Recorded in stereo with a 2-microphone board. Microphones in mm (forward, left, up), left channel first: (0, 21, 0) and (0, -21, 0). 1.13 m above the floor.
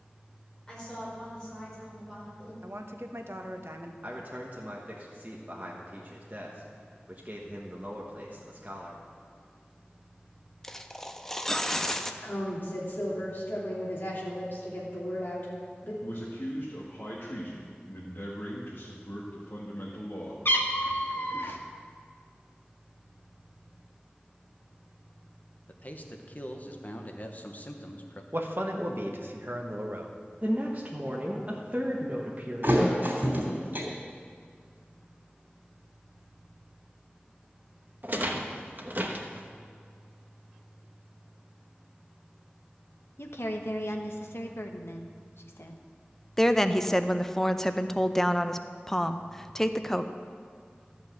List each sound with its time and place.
0.7 s a woman speaking: 15° left (ahead or behind), 5 m; by 2.5 s 10° left (ahead or behind), 6 m
2.6 s a woman speaking: 80° right, 1.0 m
4.0 s a man speaking: 40° right (ahead or behind), 1.3 m
10.6 s a dropped coin: 10° left (ahead or behind), 0.6 m
12.2 s a woman speaking: 50° left (ahead or behind), 3 m
16.0 s a man speaking: 65° left (ahead or behind), 1.7 m
20.4 s a cat meowing: 55° left (ahead or behind), 1.0 m
25.7 s a man speaking: 40° left (ahead or behind), 1.1 m
28.3 s a man speaking: 60° right (ahead or behind), 1.2 m
30.4 s a woman speaking: 40° right (ahead or behind), 1.1 m
32.6 s a thud: 55° right (ahead or behind), 3 m
38.0 s a rattle: 50° right (ahead or behind), 0.9 m
43.2 s a woman speaking: 80° left, 1.1 m
46.4 s a woman speaking: 10° left (ahead or behind), 0.5 m